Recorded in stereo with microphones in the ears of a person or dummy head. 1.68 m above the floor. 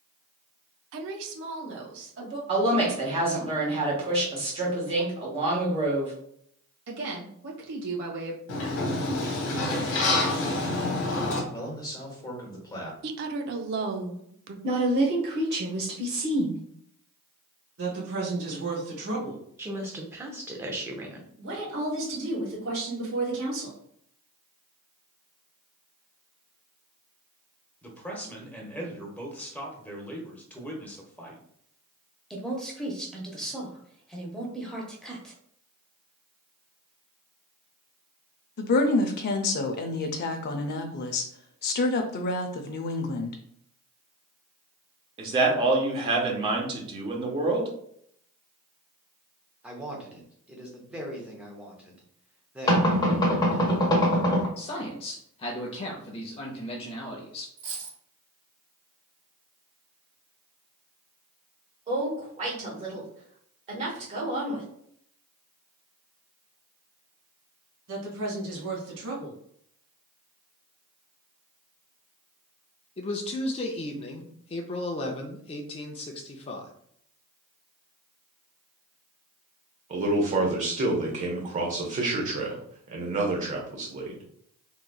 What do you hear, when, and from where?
0.9 s a woman speaking: 70° right (ahead or behind), 0.6 m; by 2.4 s 65° right (ahead or behind), 1.9 m
2.5 s a woman speaking: 30° right (ahead or behind), 1.3 m
6.9 s a woman speaking: 80° right, 1.7 m
8.5 s a sliding door: 70° left (ahead or behind), 1.0 m
11.5 s a man speaking: 20° left (ahead or behind), 1.2 m
13.0 s a woman speaking: 60° right (ahead or behind), 0.7 m
14.6 s a woman speaking: 55° right (ahead or behind), 0.9 m
17.8 s a woman speaking: 65° right (ahead or behind), 1.6 m
19.6 s a woman speaking: 10° right (ahead or behind), 0.7 m
21.4 s a woman speaking: 70° right (ahead or behind), 2 m
27.8 s a man speaking: 5° left (ahead or behind), 1.0 m
32.3 s a woman speaking: centre (ahead or behind), 0.9 m
38.6 s a woman speaking: 50° left (ahead or behind), 0.5 m
45.2 s a man speaking: 30° right (ahead or behind), 1.0 m
49.6 s a man speaking: 5° right (ahead or behind), 0.8 m
52.7 s knocking: 20° left (ahead or behind), 1.1 m
54.6 s a man speaking: 30° left (ahead or behind), 0.6 m
57.6 s a dropped coin: 60° right (ahead or behind), 2.0 m
61.9 s a woman speaking: 40° right (ahead or behind), 1.5 m
67.9 s a woman speaking: 85° right, 1.9 m
73.0 s a man speaking: 30° left (ahead or behind), 0.5 m
79.9 s a man speaking: 40° right (ahead or behind), 0.9 m